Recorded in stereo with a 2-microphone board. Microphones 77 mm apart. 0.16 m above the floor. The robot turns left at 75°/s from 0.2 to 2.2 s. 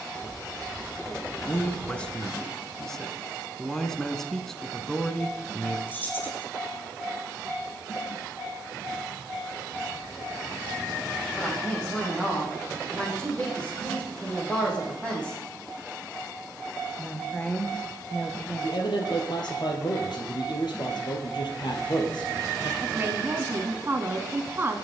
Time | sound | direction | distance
1.4 | a man speaking | 65° left | 1.6 m
5.9 | keys jangling | 25° left (ahead or behind) | 4.5 m
11.4 | a woman speaking | 15° left (ahead or behind) | 7.5 m
17.0 | a woman speaking | 20° left (ahead or behind) | 3.5 m
18.6 | a man speaking | 70° left (ahead or behind) | 3.5 m
22.8 | a woman speaking | 25° right (ahead or behind) | 1.6 m